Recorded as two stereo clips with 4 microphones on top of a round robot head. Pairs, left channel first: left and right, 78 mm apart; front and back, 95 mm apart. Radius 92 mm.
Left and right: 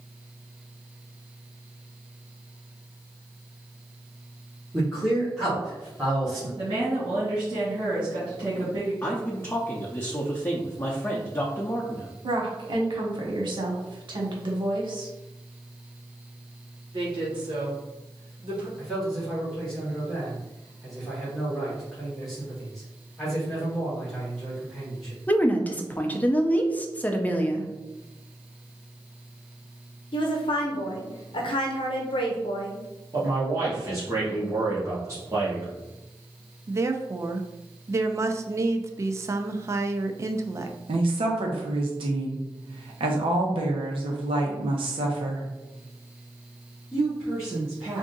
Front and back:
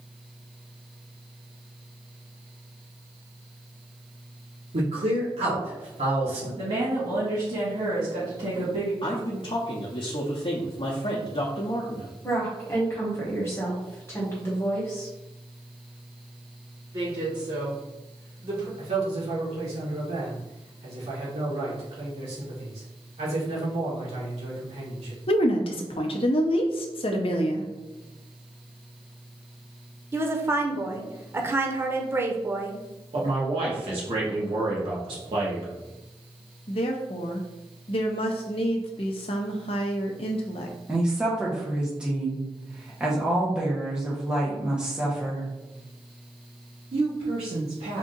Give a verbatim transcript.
We clear out foul smell. The man that will understand her has got to take a big... I've been talking of this sort of thing with my friend, Doctor Martin. Rock and comfort yourself, tempted the voice. They did so. The I felt as if I were placed under a ban, as if I had no right to claim their sympathies, as if nevermore might I enjoy companionship. We were not disappointed in the least, said Amelia. He was a fine boy, a kind-hearted, brave boy. But my wife is greatly worried about this plague. Therefore, there must needs be some higher intellect. And he suffered for his deed, as all bearers of light must suffer. You persons pass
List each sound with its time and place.
4.7 s a man speaking: straight behind, 1.5 m
6.6 s a woman speaking: 135° right, 2.0 m
9.0 s a man speaking: 30° left, 0.7 m
12.2 s a woman speaking: 70° right, 1.4 m
16.9 s a woman speaking: 125° right, 1.4 m
18.8 s a man speaking: straight behind, 1.7 m
25.3 s a woman speaking: 20° left, 0.6 m
30.1 s a woman speaking: 115° left, 0.7 m
33.1 s a man speaking: 145° right, 1.4 m
36.7 s a woman speaking: 35° right, 0.5 m
40.9 s a woman speaking: 95° right, 0.9 m
46.9 s a woman speaking: 165° right, 1.1 m